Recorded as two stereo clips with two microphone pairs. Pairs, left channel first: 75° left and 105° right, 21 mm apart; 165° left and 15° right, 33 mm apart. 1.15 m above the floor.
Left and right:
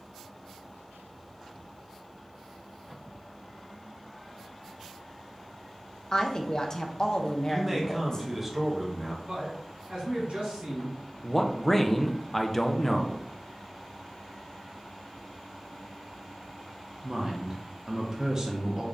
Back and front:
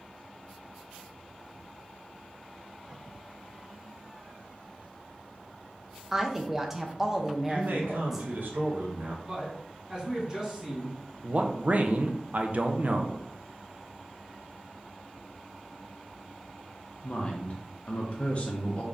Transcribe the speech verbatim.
I think we ought to have all the American You may come to the storeroom now. But, as we have just seen... What rain? I don't know. Mind, I'm a person who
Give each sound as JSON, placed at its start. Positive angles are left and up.
{"t": 6.1, "sound": "a woman speaking", "azimuth_deg": 55, "distance_m": 0.6}
{"t": 7.5, "sound": "a man speaking", "azimuth_deg": -20, "distance_m": 0.8}
{"t": 9.2, "sound": "a man speaking", "azimuth_deg": -80, "distance_m": 2.0}
{"t": 11.2, "sound": "a man speaking", "azimuth_deg": 0, "distance_m": 0.5}
{"t": 17.0, "sound": "a woman speaking", "azimuth_deg": -150, "distance_m": 0.6}